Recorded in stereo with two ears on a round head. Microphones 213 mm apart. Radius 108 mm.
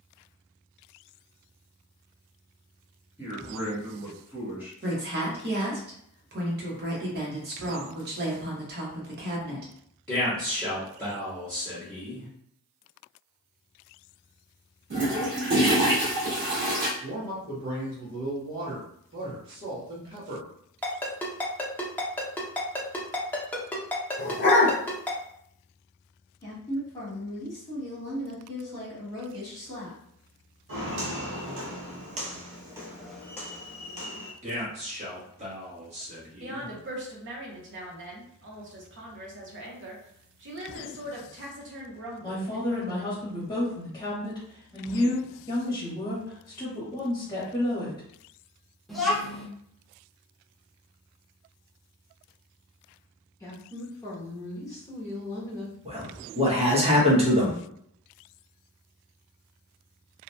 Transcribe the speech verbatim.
Peter grinned and looked foolish. Briggs' hat, he asked, pointing to a brightly banded straw which lay upon the top of the cabinet. Dance shalt thou, said he. Warm up the brains with a little water, butter, salt, and pepper. Captain McFarland released the wheel long enough to use like a roguish slap. Dance shalt thou, said he. Beyond a burst of merriment now and then, almost as ponderous as her anger, she lived in a sort of taciturn grumble. My father and my husband were both in the cabinet, and you, young as you were, stood but one step below it. Yes. Captain McFarland released the wheel long enough. Well, what has happened to them?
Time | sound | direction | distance
3.2 | a man speaking | 10° right (ahead or behind) | 0.8 m
4.8 | a woman speaking | 45° right (ahead or behind) | 0.8 m
10.1 | a man speaking | 5° left (ahead or behind) | 0.7 m
14.9 | a toilet flushing | 50° right (ahead or behind) | 1.3 m
17.0 | a man speaking | 40° right (ahead or behind) | 0.9 m
20.8 | a ringtone | 10° left (ahead or behind) | 0.6 m
24.2 | a dog barking | 45° left (ahead or behind) | 0.9 m
26.4 | a woman speaking | 15° left (ahead or behind) | 1.3 m
30.7 | footsteps | 55° right (ahead or behind) | 1.4 m
34.4 | a man speaking | 30° right (ahead or behind) | 1.0 m
36.4 | a woman speaking | 50° right (ahead or behind) | 0.8 m
42.2 | a woman speaking | 20° left (ahead or behind) | 1.1 m
48.9 | a child speaking | centre (ahead or behind) | 0.9 m
53.4 | a woman speaking | 15° left (ahead or behind) | 0.8 m
55.9 | a man speaking | 25° right (ahead or behind) | 0.7 m